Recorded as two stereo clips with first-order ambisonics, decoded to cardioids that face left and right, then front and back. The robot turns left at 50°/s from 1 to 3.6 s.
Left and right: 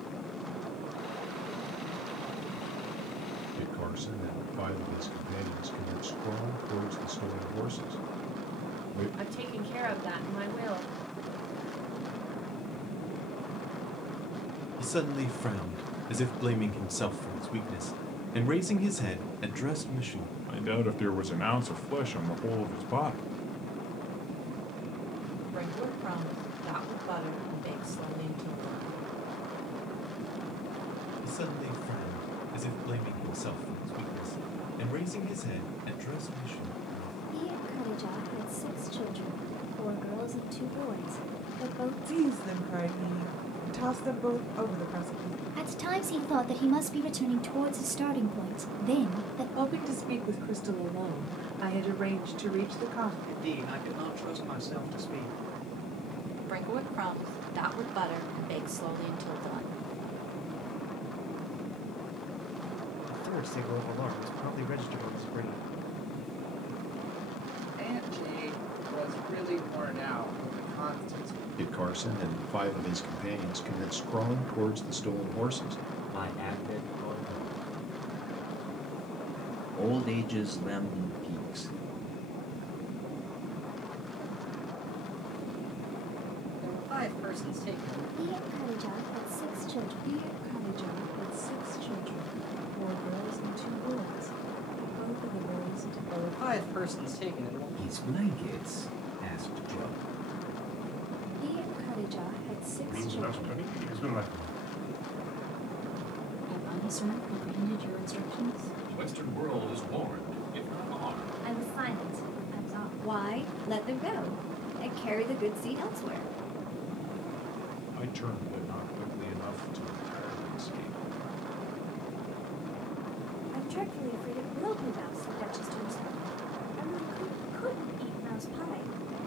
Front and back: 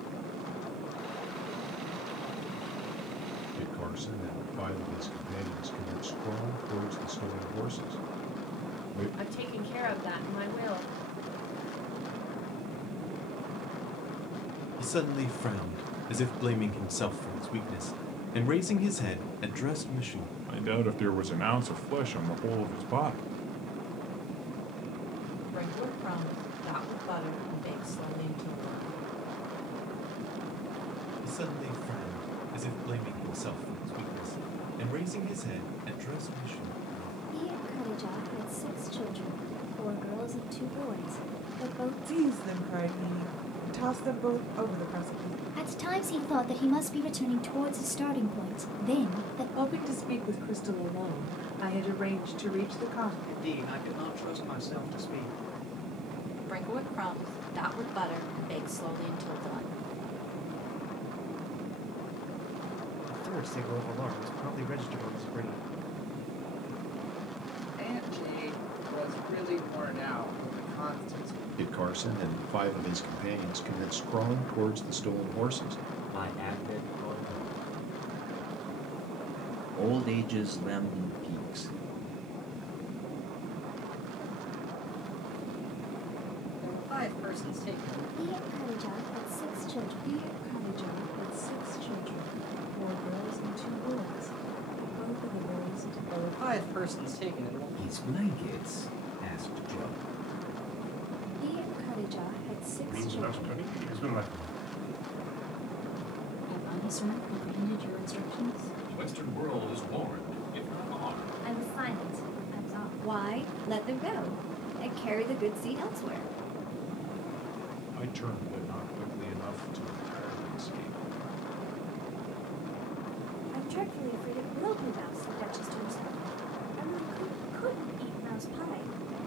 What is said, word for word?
Kit Carson and five of his companions commenced crawling towards the swimming horses. Wait. I've taken care of that in my will. He suddenly frowned, as if blaming himself for his weakness, and raising his head, addressed Michoud. I doubt if there was an ounce of flesh on the whole of his body. Regular crumbs, dot with butter, and bake slowly into a roll. He suddenly frowned, as if blaming himself for his weakness, and raising his head, addressed Michoud. He and Kalijac had six children, four girls and two boys, but both... Seize them, cried he, and tossed them both over the precipice. At times he thought that he must be returning towards his starting point. Then, that... Hoping to speak with Crystal alone, I had arranged to reach the coffin. Indeed, I could not trust myself to speak. Sprinkle with crumbs, dot with butter, and bake slowly until done. The third signal of alarm was promptly registered on his brain. Aunt Jane was really worn out with the constants. Kit Carson and five of his companions commenced crawling towards the stolen horses. My advent on home. Old age's lambent peaks. There were five persons taken. He and Kalijac had six children. He and Kalijac had six children, four girls and two boys. Both of the boys and there were five persons taken in one. His blankets, asked Joe. He and Kalijac had six children. Have Undiscerned comprehended your instructions? The Western world is warned, if not armed. I was silent. I was off. Why? Let them go, and carry the good seed elsewhere. I turned, but not quickly enough to entirely escape. I'm dreadfully afraid of Wilbur Mouse, the Duchess to herself. Everyone could, couldn't eat mouse pie.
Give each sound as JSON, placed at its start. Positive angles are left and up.
{"t": 3.6, "sound": "a man speaking", "azimuth_deg": -75, "distance_m": 1.3}
{"t": 9.2, "sound": "a woman speaking", "azimuth_deg": -20, "distance_m": 1.1}
{"t": 14.8, "sound": "a man speaking", "azimuth_deg": 15, "distance_m": 0.6}
{"t": 20.5, "sound": "a man speaking", "azimuth_deg": 160, "distance_m": 0.6}
{"t": 25.5, "sound": "a woman speaking", "azimuth_deg": -35, "distance_m": 1.8}
{"t": 31.2, "sound": "a man speaking", "azimuth_deg": 130, "distance_m": 1.3}
{"t": 37.3, "sound": "a woman speaking", "azimuth_deg": 60, "distance_m": 0.7}
{"t": 42.0, "sound": "a woman speaking", "azimuth_deg": -170, "distance_m": 0.9}
{"t": 45.6, "sound": "a woman speaking", "azimuth_deg": -75, "distance_m": 0.7}
{"t": 49.5, "sound": "a woman speaking", "azimuth_deg": -55, "distance_m": 1.6}
{"t": 53.2, "sound": "a man speaking", "azimuth_deg": -55, "distance_m": 2.5}
{"t": 56.5, "sound": "a woman speaking", "azimuth_deg": -90, "distance_m": 1.0}
{"t": 63.1, "sound": "a man speaking", "azimuth_deg": 85, "distance_m": 0.7}
{"t": 67.8, "sound": "a woman speaking", "azimuth_deg": -55, "distance_m": 2.5}
{"t": 71.6, "sound": "a man speaking", "azimuth_deg": 180, "distance_m": 0.8}
{"t": 76.1, "sound": "a man speaking", "azimuth_deg": 35, "distance_m": 0.6}
{"t": 79.8, "sound": "a man speaking", "azimuth_deg": 180, "distance_m": 0.7}
{"t": 86.6, "sound": "a man speaking", "azimuth_deg": -60, "distance_m": 1.7}
{"t": 88.2, "sound": "a woman speaking", "azimuth_deg": -70, "distance_m": 0.8}
{"t": 90.0, "sound": "a woman speaking", "azimuth_deg": -40, "distance_m": 2.0}
{"t": 96.1, "sound": "a man speaking", "azimuth_deg": 125, "distance_m": 0.8}
{"t": 97.8, "sound": "a man speaking", "azimuth_deg": -50, "distance_m": 1.3}
{"t": 101.4, "sound": "a woman speaking", "azimuth_deg": -150, "distance_m": 1.0}
{"t": 102.9, "sound": "a man speaking", "azimuth_deg": 155, "distance_m": 1.6}
{"t": 106.5, "sound": "a woman speaking", "azimuth_deg": -35, "distance_m": 1.6}
{"t": 108.9, "sound": "a man speaking", "azimuth_deg": -30, "distance_m": 2.0}
{"t": 111.4, "sound": "a woman speaking", "azimuth_deg": -60, "distance_m": 2.5}
{"t": 113.0, "sound": "a woman speaking", "azimuth_deg": 130, "distance_m": 0.9}
{"t": 118.0, "sound": "a man speaking", "azimuth_deg": 90, "distance_m": 0.7}
{"t": 123.5, "sound": "a woman speaking", "azimuth_deg": 170, "distance_m": 1.4}